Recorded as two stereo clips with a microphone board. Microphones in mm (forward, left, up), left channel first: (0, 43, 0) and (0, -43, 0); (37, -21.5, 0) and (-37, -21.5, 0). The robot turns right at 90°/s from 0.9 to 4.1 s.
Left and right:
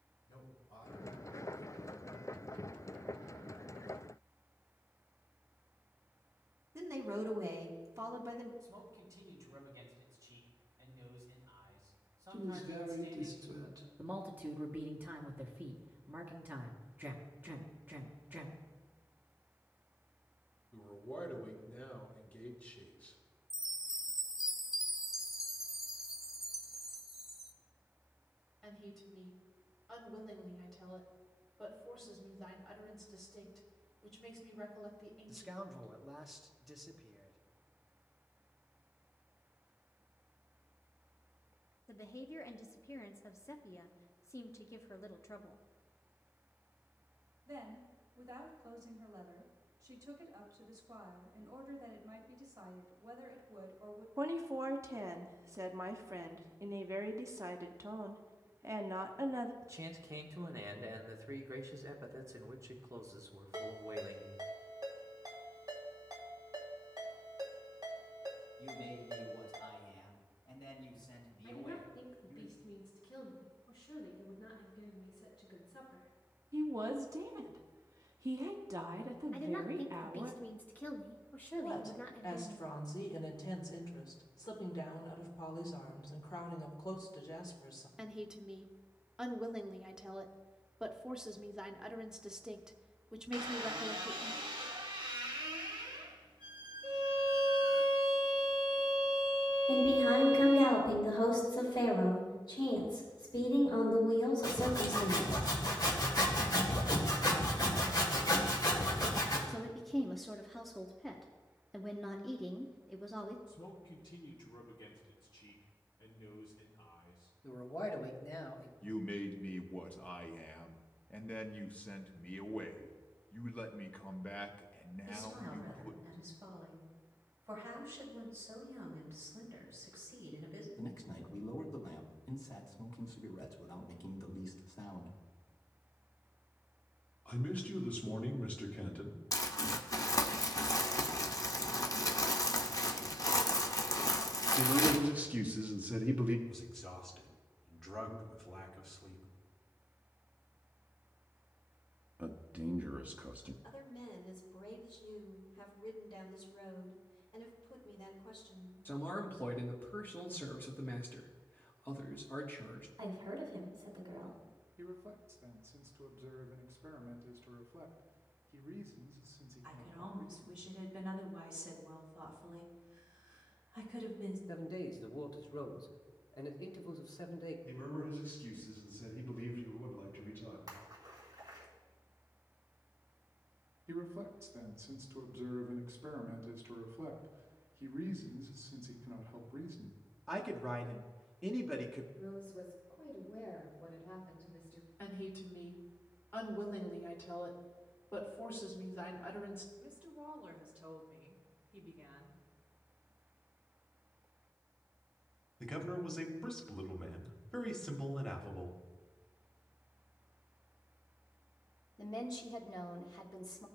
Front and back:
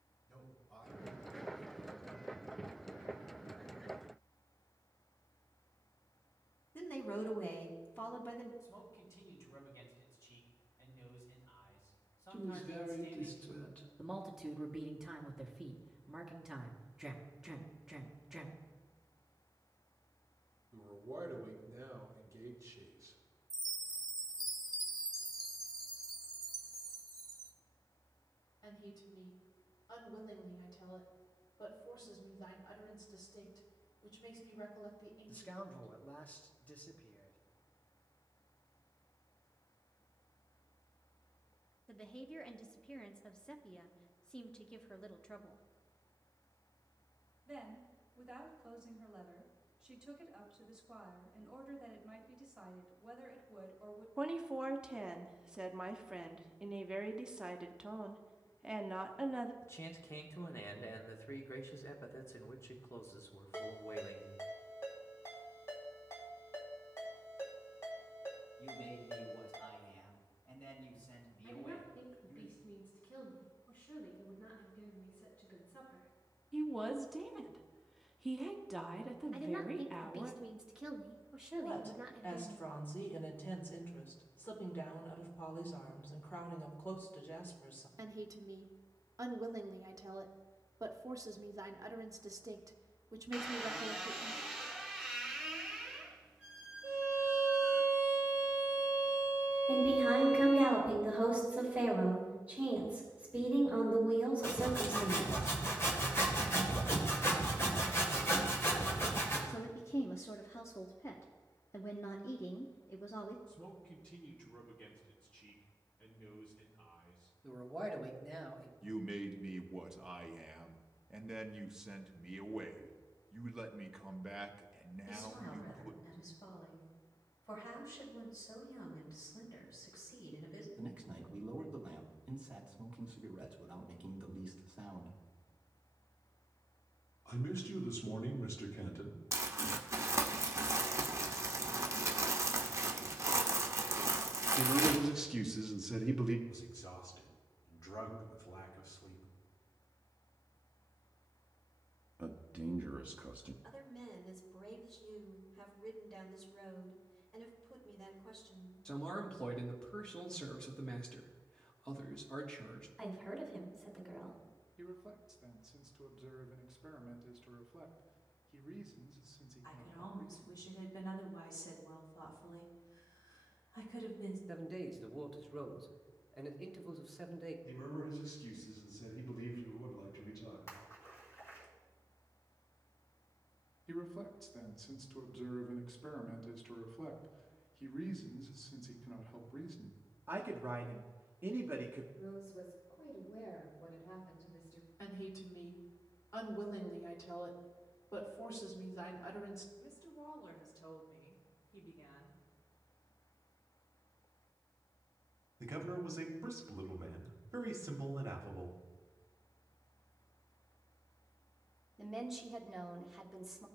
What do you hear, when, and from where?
0.3 s a man speaking: 90° left, 2.5 m; by 2.0 s 175° right, 2.5 m
6.8 s a woman speaking: 50° right, 1.4 m
8.6 s a man speaking: 40° right, 3 m
12.3 s a woman speaking: 65° right, 2 m
14.0 s a man speaking: 110° right, 1.0 m
20.7 s a man speaking: 155° left, 1.5 m
23.5 s a chime: 175° right, 0.7 m
28.6 s a woman speaking: 5° left, 3 m
35.3 s a man speaking: 5° right, 0.8 m
41.9 s a woman speaking: 75° left, 0.7 m
47.5 s a woman speaking: 105° right, 1.5 m
54.2 s a woman speaking: 110° right, 0.8 m
59.6 s a man speaking: 45° right, 1.0 m
63.5 s a ringtone: 45° right, 2 m
68.6 s a man speaking: 70° left, 3.5 m
71.4 s a woman speaking: 65° left, 4 m
76.5 s a woman speaking: 90° right, 0.7 m
79.3 s a woman speaking: 120° left, 0.9 m
81.6 s a woman speaking: 60° left, 1.6 m
88.0 s a woman speaking: 170° right, 0.8 m
93.3 s a squeak: 90° right, 1.7 m
96.8 s a violin: 10° right, 3.5 m
99.7 s a woman speaking: 110° left, 2 m
104.4 s sawing: 50° left, 1.6 m
109.5 s a woman speaking: straight ahead, 0.6 m
113.5 s a man speaking: 70° left, 1.2 m
117.4 s a man speaking: 90° left, 1.3 m
118.8 s a man speaking: 120° left, 0.7 m
125.1 s a woman speaking: 30° right, 3 m
130.8 s a man speaking: 115° left, 1.6 m
137.2 s a man speaking: 25° left, 1.5 m
139.3 s crumpling: 135° left, 0.6 m
144.6 s a man speaking: 115° right, 0.9 m
146.5 s a man speaking: 5° left, 1.7 m
152.2 s a man speaking: 140° right, 0.6 m
153.6 s a woman speaking: 85° left, 2.5 m
158.8 s a man speaking: 65° left, 1.3 m
163.0 s a woman speaking: 85° right, 2 m
164.8 s a man speaking: 105° right, 1.1 m
169.6 s a woman speaking: 15° right, 3 m
174.5 s a man speaking: 95° left, 1.0 m
177.7 s a man speaking: 25° left, 4.5 m
180.7 s a splash: 50° right, 2 m
183.9 s a man speaking: 85° right, 1.4 m
190.3 s a man speaking: straight behind, 0.8 m
192.2 s a woman speaking: 30° left, 1.5 m
195.0 s a woman speaking: 35° left, 2.5 m
199.8 s a woman speaking: 20° right, 2 m
205.6 s a man speaking: 170° left, 1.2 m
212.0 s a woman speaking: 95° left, 1.2 m